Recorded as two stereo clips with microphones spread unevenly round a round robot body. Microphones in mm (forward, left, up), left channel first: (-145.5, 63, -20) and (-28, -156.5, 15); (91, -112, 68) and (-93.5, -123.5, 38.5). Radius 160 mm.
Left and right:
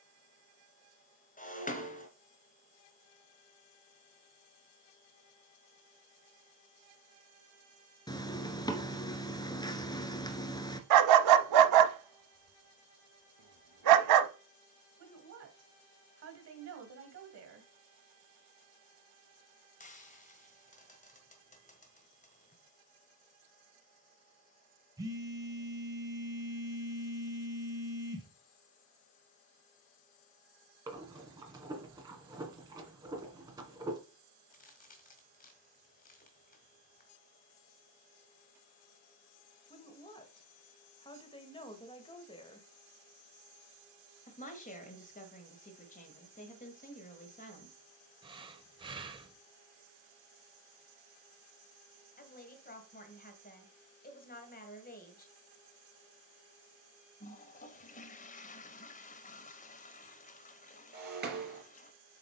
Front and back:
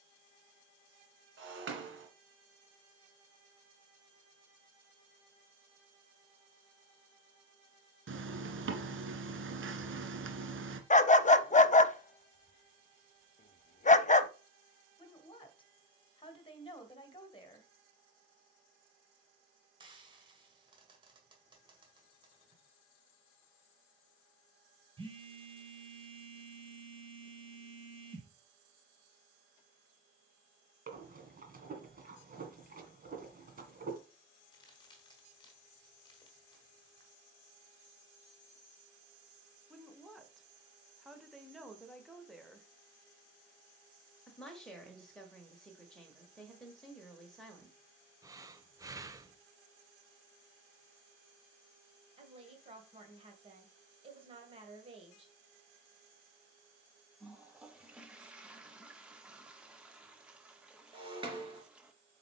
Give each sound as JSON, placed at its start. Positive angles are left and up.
{"t": 1.4, "sound": "breaking glass", "azimuth_deg": 175, "distance_m": 1.9}
{"t": 8.1, "sound": "a zipper", "azimuth_deg": -165, "distance_m": 1.2}
{"t": 10.9, "sound": "a dog barking", "azimuth_deg": -55, "distance_m": 0.7}
{"t": 15.0, "sound": "a woman speaking", "azimuth_deg": -60, "distance_m": 2.0}
{"t": 19.8, "sound": "frying", "azimuth_deg": 145, "distance_m": 1.7}
{"t": 25.0, "sound": "a phone buzzing", "azimuth_deg": -140, "distance_m": 1.7}
{"t": 30.9, "sound": "breathing", "azimuth_deg": -140, "distance_m": 2.5}
{"t": 34.5, "sound": "a crack", "azimuth_deg": 75, "distance_m": 1.5}
{"t": 39.7, "sound": "a woman speaking", "azimuth_deg": 110, "distance_m": 1.2}
{"t": 44.3, "sound": "a woman speaking", "azimuth_deg": 100, "distance_m": 1.3}
{"t": 48.2, "sound": "breathing", "azimuth_deg": -130, "distance_m": 1.0}
{"t": 52.2, "sound": "a woman speaking", "azimuth_deg": 145, "distance_m": 2.0}
{"t": 57.2, "sound": "a toilet flushing", "azimuth_deg": 115, "distance_m": 0.7}
{"t": 60.9, "sound": "breaking glass", "azimuth_deg": -115, "distance_m": 3.0}